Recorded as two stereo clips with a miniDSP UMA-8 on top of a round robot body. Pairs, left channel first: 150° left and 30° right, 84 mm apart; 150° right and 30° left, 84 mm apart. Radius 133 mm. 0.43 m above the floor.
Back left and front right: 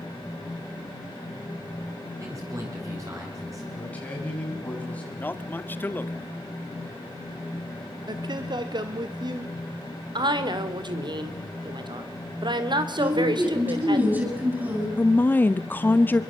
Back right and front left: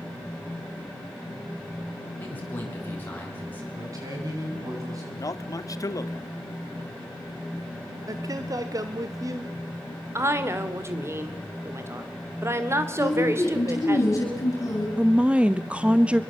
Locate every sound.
2.2 s a man speaking: 80° right, 7.5 m
3.8 s a man speaking: 75° left, 6.5 m
5.2 s a man speaking: 155° right, 1.4 m
8.1 s a man speaking: 10° right, 1.5 m
10.2 s a woman speaking: 25° right, 2.5 m
13.0 s a woman speaking: 100° right, 9 m
15.0 s a woman speaking: 100° left, 0.9 m